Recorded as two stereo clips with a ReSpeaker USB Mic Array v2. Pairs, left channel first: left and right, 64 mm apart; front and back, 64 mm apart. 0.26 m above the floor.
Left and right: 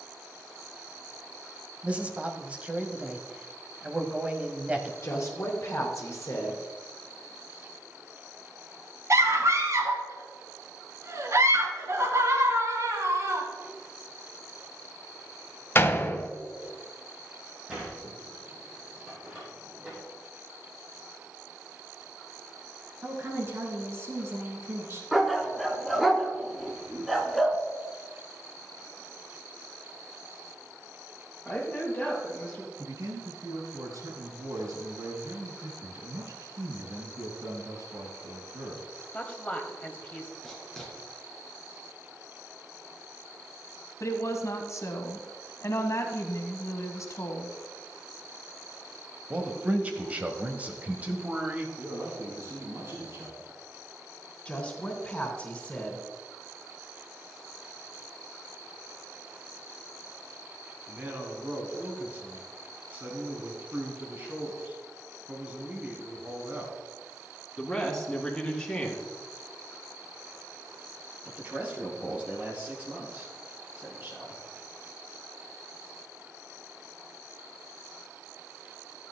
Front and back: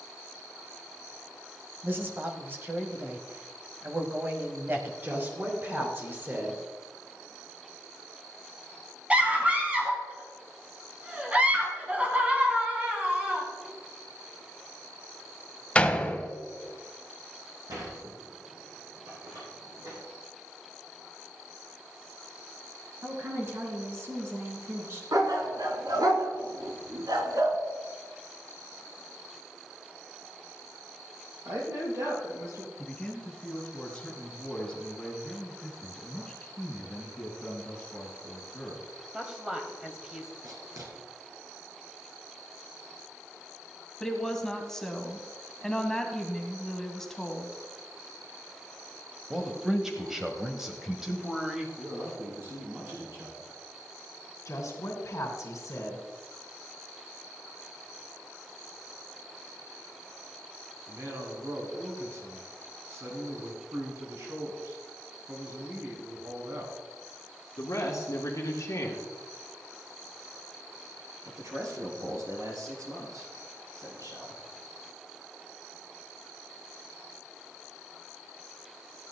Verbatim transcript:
Missus Bobby was carrying the day, and we're going in naked. Just what Patsy said. I will come and tell you as soon as I am finished. I have no doubt that Mister He began to feel towards certain boys in a way very different and much keener than he had done thus far toward girls. Such like as P S But it was not so, and on that evening Lily was told. While the French books have ranks of contemporary, we are likely to see much of each other. Just what Patsy said. The man on the road, Wilkinson, suddenly went through to the shoulders, but was immediately hauled out. The rest never get a chance. With the terrestrial poles, they last six months, said Michelle.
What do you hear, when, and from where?
1.8 s a man speaking: 145° right, 1.2 m
5.0 s a woman speaking: 125° left, 3 m
9.1 s a scream: 115° right, 2.5 m
15.8 s a door slam: 65° left, 0.8 m
17.7 s a sliding door: 170° right, 4.5 m
23.0 s a woman speaking: 135° right, 3.5 m
25.1 s a dog barking: straight behind, 1.4 m
31.4 s a woman speaking: 160° left, 5.5 m
32.8 s a man speaking: 80° right, 4 m
39.1 s a woman speaking: 115° left, 1.6 m
40.4 s writing: 170° left, 2.5 m
44.0 s a woman speaking: 80° left, 1.4 m
49.3 s a man speaking: 105° right, 1.2 m
51.8 s a man speaking: 130° right, 3.5 m
54.5 s a woman speaking: 20° left, 3 m
60.9 s a man speaking: 145° right, 2.5 m
67.6 s a man speaking: 10° left, 2 m
71.2 s a man speaking: 155° right, 4.5 m